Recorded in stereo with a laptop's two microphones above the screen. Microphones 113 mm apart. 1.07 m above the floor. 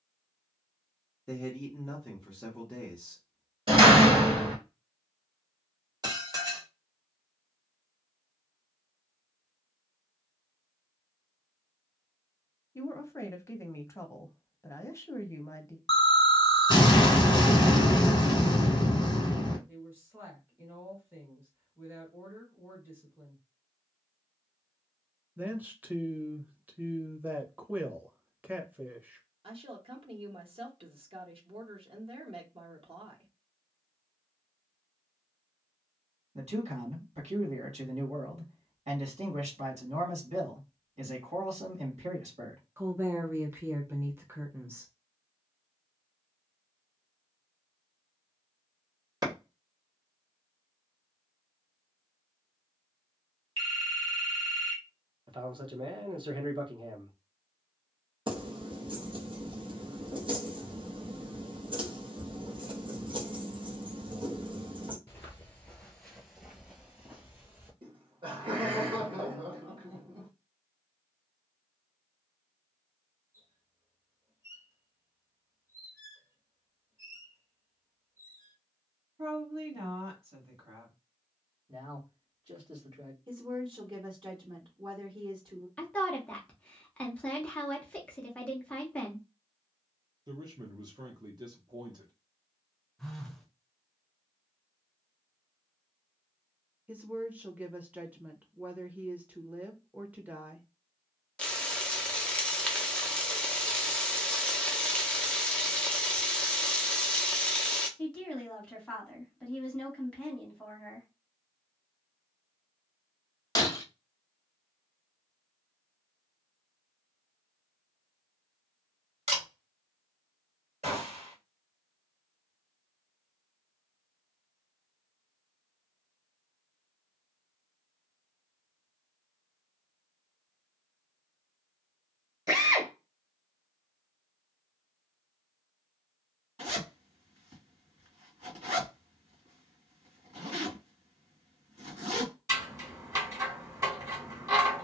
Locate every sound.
1.3 s a man speaking: 10° left (ahead or behind), 0.6 m
3.7 s a door slam: 55° right (ahead or behind), 1.0 m
6.0 s dishes clattering: 35° right (ahead or behind), 0.8 m
12.8 s a woman speaking: 25° left (ahead or behind), 0.6 m
15.9 s an explosion: 40° left (ahead or behind), 1.1 m
19.7 s a woman speaking: 20° right (ahead or behind), 1.2 m
25.4 s a man speaking: 15° right (ahead or behind), 0.8 m
29.4 s a woman speaking: 55° right (ahead or behind), 1.0 m
36.4 s a man speaking: 80° right, 1.5 m
42.8 s a woman speaking: 20° right (ahead or behind), 0.9 m
49.2 s a clap: 35° right (ahead or behind), 1.0 m
53.6 s a phone ringing: 55° right (ahead or behind), 1.0 m
55.3 s a man speaking: 45° right (ahead or behind), 0.8 m
58.3 s keys jangling: 50° right (ahead or behind), 0.5 m
65.1 s footsteps: 20° left (ahead or behind), 1.1 m; by 67.7 s 15° right (ahead or behind), 1.5 m
67.8 s laughter: 45° right (ahead or behind), 0.8 m
73.3 s a squeak: 25° right (ahead or behind), 1.1 m
79.2 s a woman speaking: 55° right (ahead or behind), 1.4 m
81.7 s a man speaking: 60° right (ahead or behind), 1.3 m
83.3 s a woman speaking: 45° right (ahead or behind), 1.2 m
85.8 s a woman speaking: 10° left (ahead or behind), 0.6 m
90.3 s a man speaking: 35° right (ahead or behind), 0.7 m
93.0 s a phone buzzing: 5° left (ahead or behind), 0.7 m
96.9 s a woman speaking: 15° right (ahead or behind), 0.8 m
101.4 s frying: 10° left (ahead or behind), 0.5 m
108.0 s a woman speaking: 10° left (ahead or behind), 1.0 m
113.5 s breaking glass: 30° left (ahead or behind), 0.6 m
119.3 s a camera shutter: 75° right (ahead or behind), 1.5 m
120.8 s a gunshot: 80° right, 1.4 m
132.5 s a drill: 35° right (ahead or behind), 1.3 m
136.6 s a zipper: 75° right (ahead or behind), 1.7 m
142.5 s scissors: 25° right (ahead or behind), 1.2 m